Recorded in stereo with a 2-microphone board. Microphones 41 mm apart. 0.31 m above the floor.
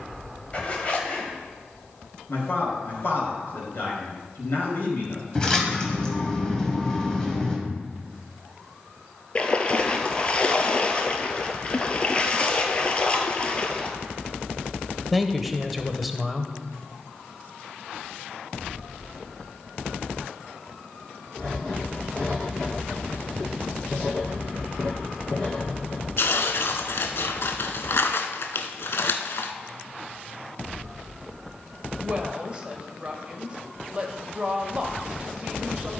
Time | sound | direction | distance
0.5 | a zipper | 35° left (ahead or behind) | 1.9 m
2.3 | a man speaking | 60° left (ahead or behind) | 4.5 m
5.3 | a splash | 20° left (ahead or behind) | 2 m
9.3 | a splash | 30° left (ahead or behind) | 1.1 m
15.1 | a man speaking | centre (ahead or behind) | 0.9 m
21.4 | writing | 25° left (ahead or behind) | 3.5 m
26.2 | tearing paper | 70° left (ahead or behind) | 0.7 m
32.0 | a woman speaking | 25° right (ahead or behind) | 1.4 m